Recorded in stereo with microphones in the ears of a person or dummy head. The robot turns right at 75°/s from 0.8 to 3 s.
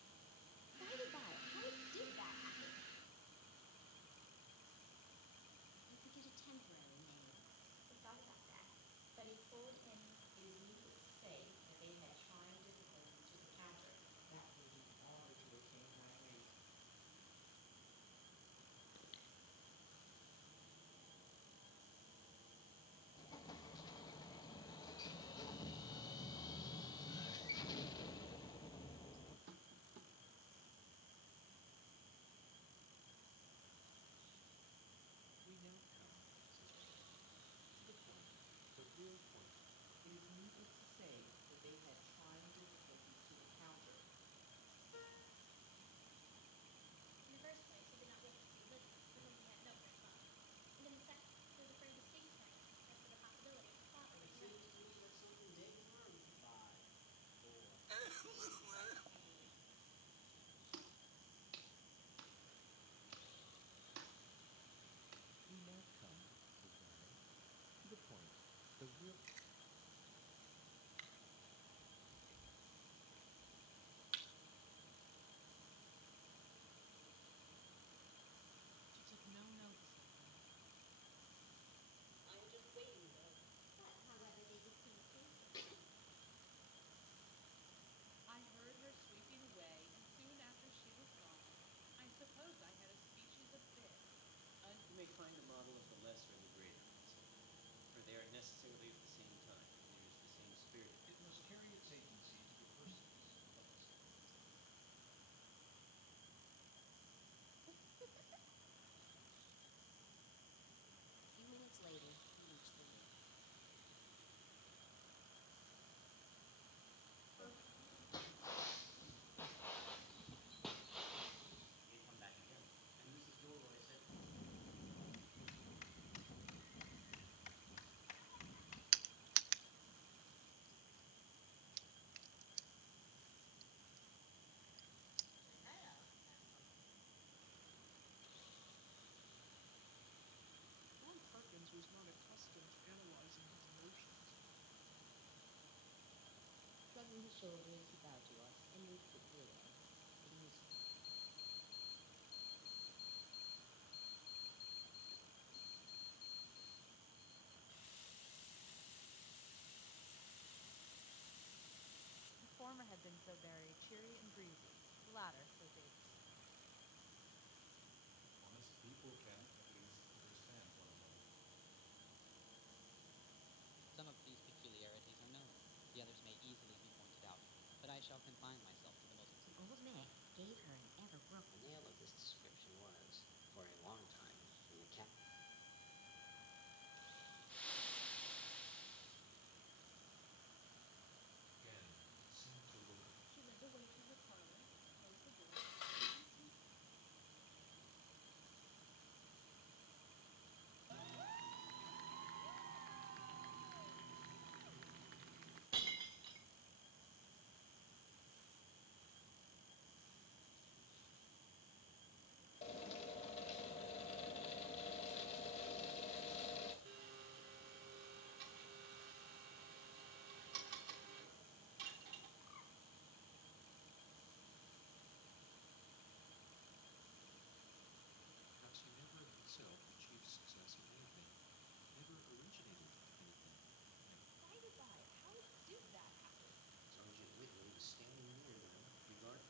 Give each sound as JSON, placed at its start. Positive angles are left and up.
{"t": 0.8, "sound": "a woman speaking", "azimuth_deg": -15, "distance_m": 1.6}
{"t": 5.9, "sound": "a woman speaking", "side_deg": 75, "distance_m": 2.5}
{"t": 7.9, "sound": "a woman speaking", "side_deg": -15, "distance_m": 6.5}
{"t": 10.4, "sound": "a woman speaking", "side_deg": -30, "distance_m": 8.0}
{"t": 14.3, "sound": "a woman speaking", "side_deg": 45, "distance_m": 7.0}
{"t": 18.9, "sound": "breathing", "side_deg": 50, "distance_m": 3.5}
{"t": 23.1, "sound": "an explosion", "side_deg": 20, "distance_m": 1.0}
{"t": 29.5, "sound": "tapping", "side_deg": -60, "distance_m": 1.5}
{"t": 35.5, "sound": "a man speaking", "side_deg": -70, "distance_m": 2.0}
{"t": 40.0, "sound": "a woman speaking", "side_deg": -80, "distance_m": 3.0}
{"t": 44.9, "sound": "a piano", "side_deg": 75, "distance_m": 4.5}
{"t": 47.3, "sound": "a woman speaking", "side_deg": -45, "distance_m": 4.5}
{"t": 54.1, "sound": "a man speaking", "side_deg": 70, "distance_m": 7.0}
{"t": 56.4, "sound": "a man speaking", "side_deg": 30, "distance_m": 2.5}
{"t": 57.9, "sound": "a cough", "side_deg": -30, "distance_m": 1.3}
{"t": 60.7, "sound": "a clap", "side_deg": -55, "distance_m": 3.0}
{"t": 65.5, "sound": "a man speaking", "side_deg": -10, "distance_m": 1.0}
{"t": 69.2, "sound": "chewing", "side_deg": -40, "distance_m": 2.5}
{"t": 74.1, "sound": "a thud", "side_deg": -30, "distance_m": 1.1}
{"t": 78.9, "sound": "a woman speaking", "side_deg": -65, "distance_m": 1.6}
{"t": 82.2, "sound": "a woman speaking", "side_deg": -35, "distance_m": 5.5}
{"t": 83.8, "sound": "a woman speaking", "side_deg": 45, "distance_m": 3.0}
{"t": 85.5, "sound": "a thud", "side_deg": 20, "distance_m": 9.0}
{"t": 88.3, "sound": "a woman speaking", "side_deg": -10, "distance_m": 3.0}
{"t": 94.9, "sound": "a man speaking", "side_deg": -55, "distance_m": 3.0}
{"t": 101.1, "sound": "a man speaking", "side_deg": -10, "distance_m": 9.0}
{"t": 102.8, "sound": "a snare drum", "side_deg": -20, "distance_m": 3.0}
{"t": 107.7, "sound": "a giggle", "side_deg": -15, "distance_m": 1.0}
{"t": 111.2, "sound": "a woman speaking", "side_deg": 70, "distance_m": 1.2}
{"t": 117.4, "sound": "footsteps", "side_deg": 25, "distance_m": 4.5}
{"t": 121.9, "sound": "a man speaking", "side_deg": -10, "distance_m": 9.0}
{"t": 124.1, "sound": "a bell", "side_deg": 40, "distance_m": 1.5}
{"t": 128.9, "sound": "crushing", "side_deg": -60, "distance_m": 0.5}
{"t": 135.5, "sound": "a man speaking", "side_deg": 15, "distance_m": 6.5}
{"t": 141.0, "sound": "a woman speaking", "side_deg": -65, "distance_m": 1.8}
{"t": 146.9, "sound": "a woman speaking", "side_deg": -25, "distance_m": 1.5}
{"t": 150.7, "sound": "an alarm clock", "side_deg": 50, "distance_m": 2.5}
{"t": 157.7, "sound": "a running tap", "side_deg": 35, "distance_m": 1.1}
{"t": 162.4, "sound": "a woman speaking", "side_deg": 15, "distance_m": 0.8}
{"t": 166.0, "sound": "a whoosh", "side_deg": -5, "distance_m": 9.5}
{"t": 168.4, "sound": "a man speaking", "side_deg": -40, "distance_m": 3.5}
{"t": 173.9, "sound": "a man speaking", "side_deg": 30, "distance_m": 0.6}
{"t": 179.5, "sound": "a woman speaking", "side_deg": -70, "distance_m": 1.5}
{"t": 181.5, "sound": "a man speaking", "side_deg": 25, "distance_m": 2.5}
{"t": 185.2, "sound": "a trumpet", "side_deg": 30, "distance_m": 8.0}
{"t": 187.5, "sound": "frying", "side_deg": 10, "distance_m": 1.1}
{"t": 191.6, "sound": "a man speaking", "side_deg": -25, "distance_m": 5.5}
{"t": 193.3, "sound": "a woman speaking", "side_deg": 35, "distance_m": 2.5}
{"t": 195.5, "sound": "dishes clattering", "side_deg": 60, "distance_m": 1.5}
{"t": 200.9, "sound": "a clap", "side_deg": -50, "distance_m": 1.5}
{"t": 205.7, "sound": "breaking glass", "side_deg": -25, "distance_m": 1.4}
{"t": 212.6, "sound": "a drill", "side_deg": 35, "distance_m": 2.5}
{"t": 216.8, "sound": "a blender", "side_deg": -55, "distance_m": 3.0}
{"t": 222.4, "sound": "a bird", "side_deg": 55, "distance_m": 2.0}
{"t": 228.5, "sound": "a man speaking", "side_deg": 85, "distance_m": 2.0}
{"t": 234.4, "sound": "a woman speaking", "side_deg": -40, "distance_m": 1.7}
{"t": 236.9, "sound": "a man speaking", "side_deg": -85, "distance_m": 3.5}